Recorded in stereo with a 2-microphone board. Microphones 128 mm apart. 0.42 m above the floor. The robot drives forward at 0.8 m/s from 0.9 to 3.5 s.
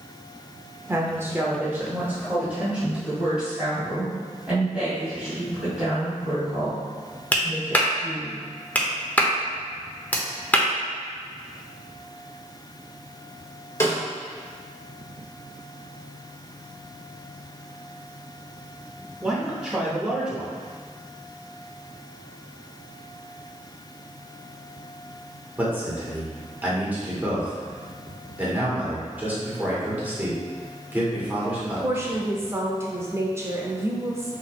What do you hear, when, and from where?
0.9 s a woman speaking: 20° right (ahead or behind), 0.8 m; by 8.3 s 5° right (ahead or behind), 2 m
7.3 s a clap: 10° left (ahead or behind), 0.9 m
13.8 s a snare drum: 20° left (ahead or behind), 1.9 m
19.2 s a man speaking: 10° right (ahead or behind), 0.8 m
25.6 s a man speaking: 15° right (ahead or behind), 1.4 m
31.6 s a woman speaking: 20° right (ahead or behind), 0.7 m